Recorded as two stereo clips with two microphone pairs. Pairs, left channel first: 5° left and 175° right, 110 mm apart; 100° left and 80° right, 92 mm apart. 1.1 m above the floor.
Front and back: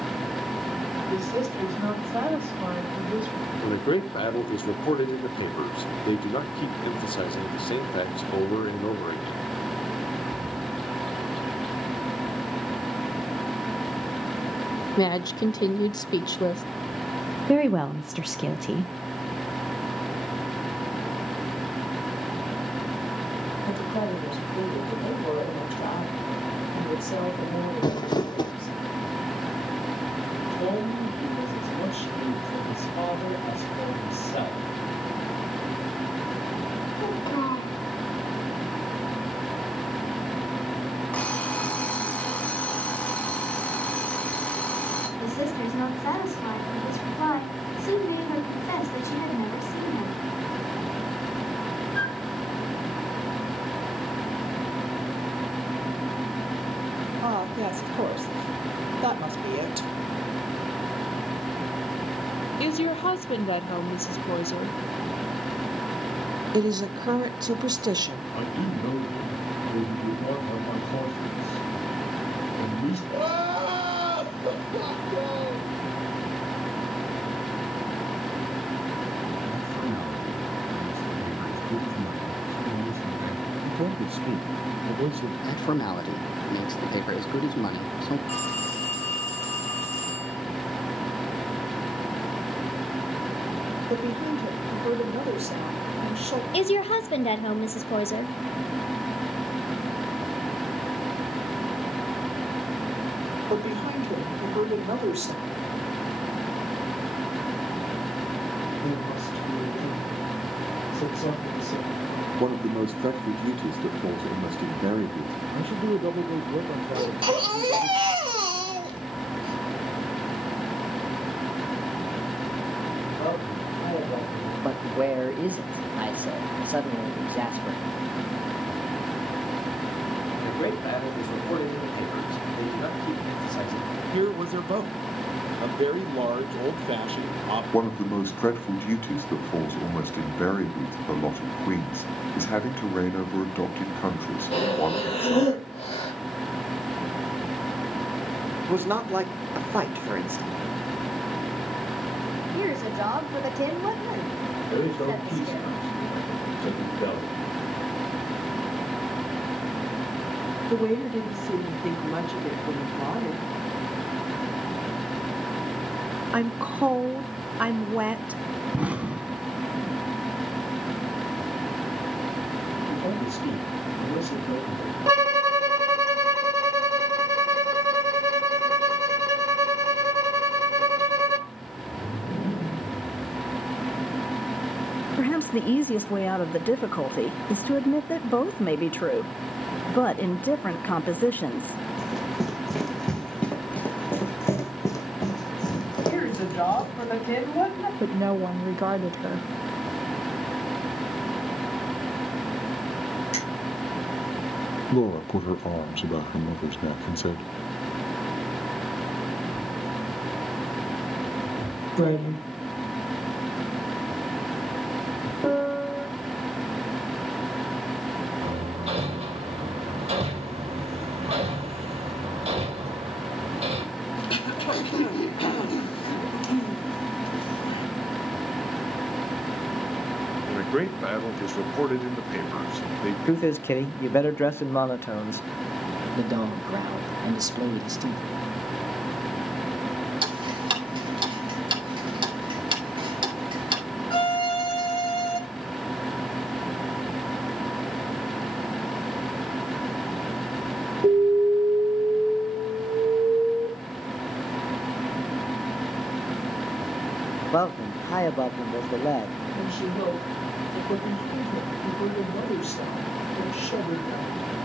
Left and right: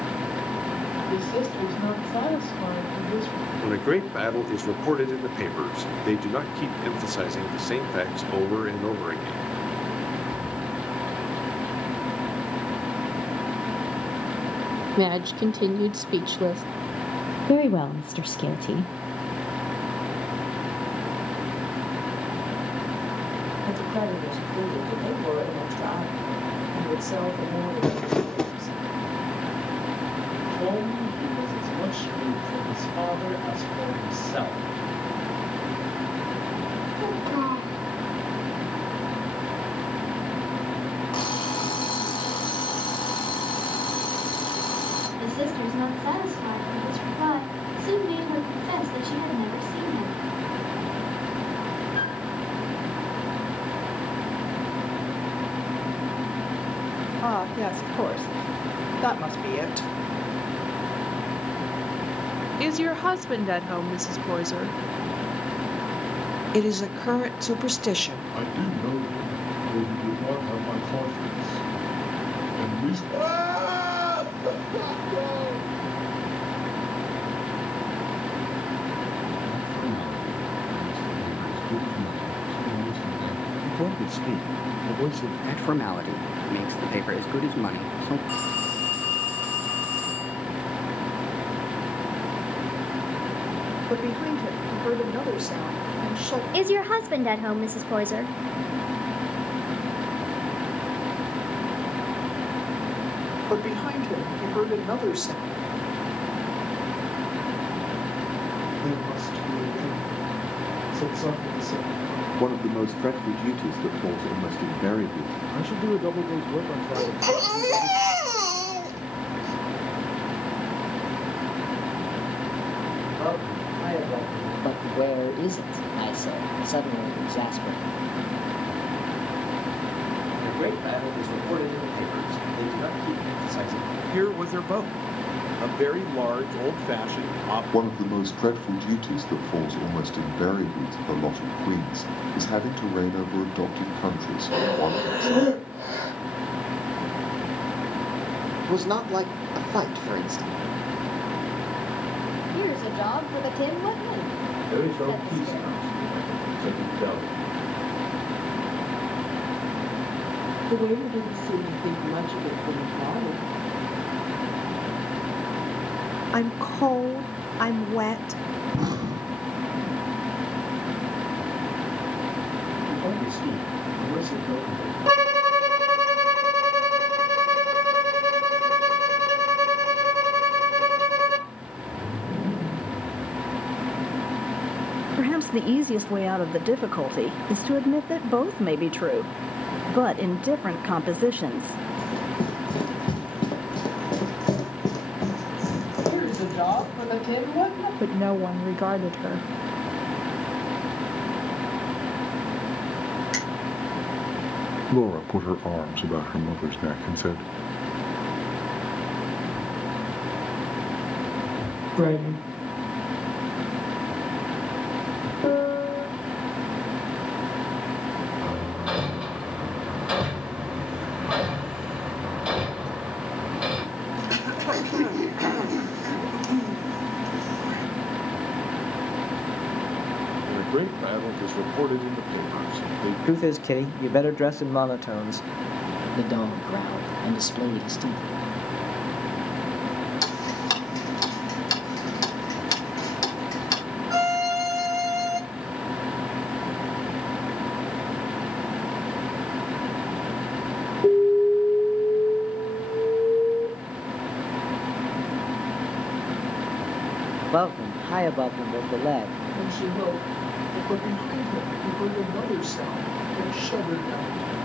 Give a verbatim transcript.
His sister's not satisfied to do so. When a great battle is reported in the papers, they do not keep emphasizing the same facts over and over again. Madge continued speechless. Very well, Mister Skeoty. But the creditors pleaded that they were in a trap and would sell the mortgage. Told me he was as much used for his father as for himself. Oh, God. The sister was not satisfied with his reply. Soon made her confess that she had never seen him. Ah, yes, of course. That must be it. Is your husband at home, Missus Poyser? It is a current superstition. I did know him, but he did not have my confidence. And Miss... Ah! Before he could speak, a voice said, "That formality makes the paper as good as money." So. But behind him, he heard another sound, and so... Is your husband at home, Missus Poyser? But behind him, he heard another sound. There must be a way, said softly the second time. One of the most dreadful duties that falls almost invariably. I shall do a double day's work on Friday. I have one. But where is it? I said, suddenly exasperated. When a great battle is reported in the papers, they do not keep emphasizing. Here was their boat. A very large, old-fashioned op. One of the most dreadful duties that falls almost invariably to the lot of queens is having to reign over adopted countries. One It was not like a fight, for instance. Here's a job for the Tin Woodman. There's no peace announcement like a contained belly. The waiter didn't seem to think much of it when he bought it. I'm cold. I'm wet. Before I could speak, a voice said brokenly. Perhaps the easiest way out of the difficulty is to admit that both may be true, but in different compositions. Here's a job for the Tin Woodman. But no one regarded her. Laura put her arms about her mother's neck and said, "Bradley." When a great battle is reported in the papers, they... Truth is, Kitty, you better dress in monotones. The dog growled and displayed his teeth. Above them, high above them, was the lead. And she woke, but behind him he heard another sound that shuddered at it.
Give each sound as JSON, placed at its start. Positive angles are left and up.
{"t": 1.1, "sound": "a woman speaking", "azimuth_deg": 125, "distance_m": 3.5}
{"t": 3.6, "sound": "a man speaking", "azimuth_deg": 5, "distance_m": 1.1}
{"t": 10.3, "sound": "a bird", "azimuth_deg": -20, "distance_m": 3.5}
{"t": 15.0, "sound": "a woman speaking", "azimuth_deg": -45, "distance_m": 0.6}
{"t": 17.5, "sound": "a woman speaking", "azimuth_deg": 95, "distance_m": 0.6}
{"t": 23.6, "sound": "a woman speaking", "azimuth_deg": -25, "distance_m": 6.5}
{"t": 27.8, "sound": "crumpling", "azimuth_deg": 20, "distance_m": 0.8}
{"t": 30.4, "sound": "a man speaking", "azimuth_deg": 15, "distance_m": 7.5}
{"t": 37.0, "sound": "a child speaking", "azimuth_deg": -40, "distance_m": 5.0}
{"t": 41.1, "sound": "an alarm clock", "azimuth_deg": 80, "distance_m": 2.5}
{"t": 45.2, "sound": "a woman speaking", "azimuth_deg": -55, "distance_m": 4.5}
{"t": 52.0, "sound": "a flute", "azimuth_deg": 85, "distance_m": 1.3}
{"t": 57.2, "sound": "a woman speaking", "azimuth_deg": 175, "distance_m": 1.3}
{"t": 62.6, "sound": "a woman speaking", "azimuth_deg": 5, "distance_m": 0.6}
{"t": 66.5, "sound": "a woman speaking", "azimuth_deg": -165, "distance_m": 0.8}
{"t": 68.3, "sound": "a man speaking", "azimuth_deg": 15, "distance_m": 5.0}
{"t": 73.1, "sound": "crying", "azimuth_deg": -140, "distance_m": 4.0}
{"t": 79.5, "sound": "a man speaking", "azimuth_deg": 120, "distance_m": 5.0}
{"t": 83.7, "sound": "a man speaking", "azimuth_deg": -175, "distance_m": 0.5}
{"t": 85.4, "sound": "a man speaking", "azimuth_deg": 35, "distance_m": 0.8}
{"t": 88.3, "sound": "a phone ringing", "azimuth_deg": -10, "distance_m": 7.0}
{"t": 93.9, "sound": "a woman speaking", "azimuth_deg": -160, "distance_m": 2.0}
{"t": 96.5, "sound": "a woman speaking", "azimuth_deg": -15, "distance_m": 1.0}
{"t": 103.5, "sound": "a woman speaking", "azimuth_deg": -165, "distance_m": 3.0}
{"t": 108.8, "sound": "a man speaking", "azimuth_deg": 10, "distance_m": 4.0}
{"t": 112.4, "sound": "a man speaking", "azimuth_deg": 170, "distance_m": 1.0}
{"t": 115.5, "sound": "a man speaking", "azimuth_deg": -170, "distance_m": 0.7}
{"t": 117.0, "sound": "a baby crying", "azimuth_deg": -135, "distance_m": 2.5}
{"t": 123.1, "sound": "a man speaking", "azimuth_deg": 0, "distance_m": 8.5}
{"t": 124.6, "sound": "a man speaking", "azimuth_deg": 110, "distance_m": 1.1}
{"t": 130.4, "sound": "a man speaking", "azimuth_deg": -40, "distance_m": 3.0}
{"t": 134.1, "sound": "a man speaking", "azimuth_deg": -145, "distance_m": 0.8}
{"t": 137.7, "sound": "a man speaking", "azimuth_deg": 75, "distance_m": 1.6}
{"t": 144.5, "sound": "breathing", "azimuth_deg": -15, "distance_m": 6.0}
{"t": 148.7, "sound": "a man speaking", "azimuth_deg": -105, "distance_m": 1.4}
{"t": 152.6, "sound": "a woman speaking", "azimuth_deg": 125, "distance_m": 2.0}
{"t": 154.7, "sound": "a man speaking", "azimuth_deg": -35, "distance_m": 5.0}
{"t": 160.7, "sound": "a woman speaking", "azimuth_deg": -85, "distance_m": 1.7}
{"t": 166.3, "sound": "a woman speaking", "azimuth_deg": 120, "distance_m": 0.6}
{"t": 168.7, "sound": "an explosion", "azimuth_deg": -100, "distance_m": 1.4}
{"t": 172.9, "sound": "a man speaking", "azimuth_deg": -5, "distance_m": 8.0}
{"t": 175.1, "sound": "a violin", "azimuth_deg": -120, "distance_m": 1.0}
{"t": 181.5, "sound": "a whoosh", "azimuth_deg": -5, "distance_m": 6.5}
{"t": 185.2, "sound": "a woman speaking", "azimuth_deg": -35, "distance_m": 0.5}
{"t": 192.0, "sound": "running footsteps", "azimuth_deg": 105, "distance_m": 2.5}
{"t": 196.1, "sound": "a woman speaking", "azimuth_deg": 75, "distance_m": 4.0}
{"t": 198.0, "sound": "a woman speaking", "azimuth_deg": -125, "distance_m": 0.8}
{"t": 203.3, "sound": "a finger snap", "azimuth_deg": 10, "distance_m": 6.5}
{"t": 204.9, "sound": "a man speaking", "azimuth_deg": 30, "distance_m": 0.5}
{"t": 209.5, "sound": "writing", "azimuth_deg": -5, "distance_m": 8.5}
{"t": 215.4, "sound": "a piano", "azimuth_deg": 105, "distance_m": 0.9}
{"t": 218.4, "sound": "hammering", "azimuth_deg": -160, "distance_m": 2.5}
{"t": 224.2, "sound": "throat clearing", "azimuth_deg": -25, "distance_m": 1.5}
{"t": 230.5, "sound": "a man speaking", "azimuth_deg": -85, "distance_m": 1.0}
{"t": 233.3, "sound": "a man speaking", "azimuth_deg": 60, "distance_m": 0.7}
{"t": 236.2, "sound": "a man speaking", "azimuth_deg": 135, "distance_m": 1.1}
{"t": 240.2, "sound": "ticking", "azimuth_deg": 145, "distance_m": 3.0}
{"t": 244.1, "sound": "a violin", "azimuth_deg": -30, "distance_m": 8.0}
{"t": 251.0, "sound": "an alarm", "azimuth_deg": 175, "distance_m": 1.5}
{"t": 257.4, "sound": "a man speaking", "azimuth_deg": -20, "distance_m": 0.6}
{"t": 259.5, "sound": "a woman speaking", "azimuth_deg": -25, "distance_m": 6.5}
{"t": 260.9, "sound": "a woman speaking", "azimuth_deg": 10, "distance_m": 9.0}